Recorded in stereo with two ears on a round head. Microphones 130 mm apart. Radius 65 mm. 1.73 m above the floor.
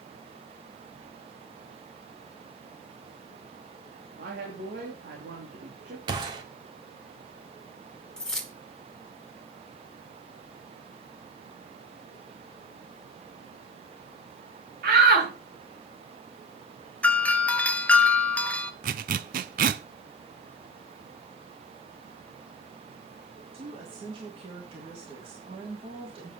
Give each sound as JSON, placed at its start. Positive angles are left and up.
{"t": 4.2, "sound": "a woman speaking", "side_deg": -80, "distance_m": 3.5}
{"t": 6.1, "sound": "a gunshot", "side_deg": -30, "distance_m": 1.7}
{"t": 8.2, "sound": "keys jangling", "side_deg": 5, "distance_m": 1.9}
{"t": 14.8, "sound": "a shout", "side_deg": -70, "distance_m": 5.0}
{"t": 17.0, "sound": "a doorbell", "side_deg": 10, "distance_m": 0.8}
{"t": 18.8, "sound": "a zipper", "side_deg": -65, "distance_m": 0.8}
{"t": 23.5, "sound": "a woman speaking", "side_deg": -40, "distance_m": 2.5}